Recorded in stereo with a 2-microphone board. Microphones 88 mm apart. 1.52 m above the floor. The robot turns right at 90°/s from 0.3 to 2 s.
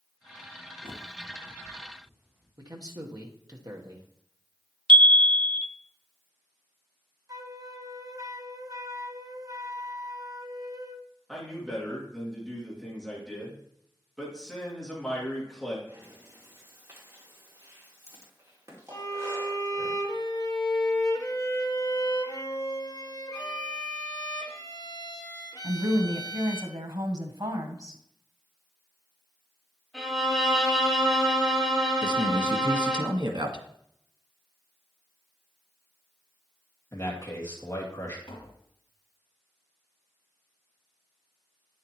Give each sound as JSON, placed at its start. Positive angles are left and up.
{"t": 0.8, "sound": "a bird", "side_deg": 80, "distance_m": 1.5}
{"t": 2.6, "sound": "a man speaking", "side_deg": -45, "distance_m": 1.3}
{"t": 4.9, "sound": "a chime", "side_deg": -75, "distance_m": 0.6}
{"t": 7.3, "sound": "a flute", "side_deg": -40, "distance_m": 0.6}
{"t": 11.3, "sound": "a man speaking", "side_deg": 10, "distance_m": 3.0}
{"t": 15.9, "sound": "breathing", "side_deg": -40, "distance_m": 3.0}
{"t": 18.9, "sound": "a violin", "side_deg": 45, "distance_m": 1.2}
{"t": 25.6, "sound": "a woman speaking", "side_deg": -60, "distance_m": 1.1}
{"t": 29.9, "sound": "a violin", "side_deg": -5, "distance_m": 3.5}
{"t": 32.0, "sound": "a man speaking", "side_deg": -65, "distance_m": 1.5}
{"t": 36.9, "sound": "a man speaking", "side_deg": 35, "distance_m": 2.0}
{"t": 38.3, "sound": "tapping", "side_deg": 80, "distance_m": 2.5}